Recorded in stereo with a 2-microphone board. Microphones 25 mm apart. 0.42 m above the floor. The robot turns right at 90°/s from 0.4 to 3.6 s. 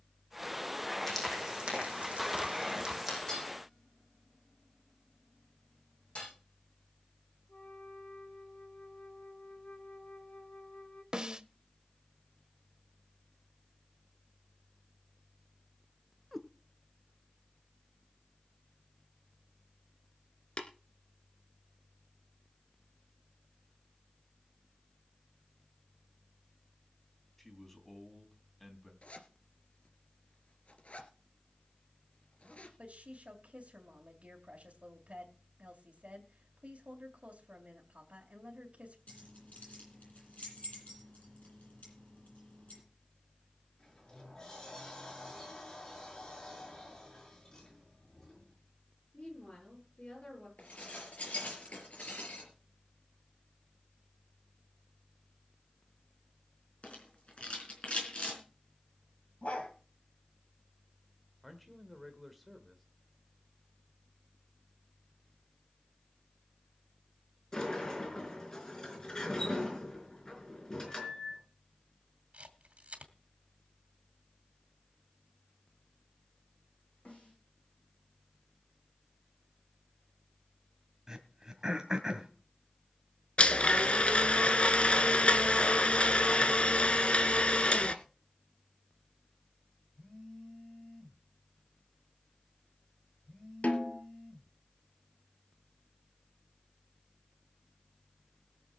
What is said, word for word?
She was old and but But she shall kiss her, Mama, dear precious little pet, Elsie said. Please hold her close for a minute, Papa, and let her kiss her. Meanwhile, the other one... Aren't you in the regular service?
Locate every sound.
1.1 s frying: 10° left (ahead or behind), 7.5 m; by 3.2 s 5° left (ahead or behind), 7.5 m
3.3 s hammering: 25° left (ahead or behind), 9.5 m; by 6.3 s 55° left (ahead or behind), 9.5 m
7.5 s a flute: 80° left, 1.6 m
11.1 s a snare drum: 35° right (ahead or behind), 0.5 m
16.3 s a cat meowing: centre (ahead or behind), 0.9 m
20.6 s tapping: 45° left (ahead or behind), 1.6 m
27.4 s a man speaking: 10° left (ahead or behind), 3.5 m
29.0 s a zipper: 60° left (ahead or behind), 2 m
32.8 s a woman speaking: 60° right (ahead or behind), 2.5 m
39.1 s keys jangling: 70° left (ahead or behind), 8.5 m
43.8 s a sliding door: 30° left (ahead or behind), 7 m
49.1 s a woman speaking: 50° left (ahead or behind), 8 m
50.6 s dishes clattering: 70° left (ahead or behind), 5.5 m
56.8 s a rattle: 55° left (ahead or behind), 4 m
59.4 s a dog barking: 60° left (ahead or behind), 5 m
61.4 s a man speaking: centre (ahead or behind), 1.6 m
67.5 s a sliding door: 30° left (ahead or behind), 4.5 m
72.3 s a camera shutter: 60° right (ahead or behind), 2 m
77.0 s a snare drum: 60° left (ahead or behind), 7.5 m
81.1 s throat clearing: 20° right (ahead or behind), 2 m
83.4 s a blender: 55° left (ahead or behind), 1.2 m
89.9 s a phone buzzing: 45° left (ahead or behind), 3 m
93.6 s a snare drum: 80° left, 1.7 m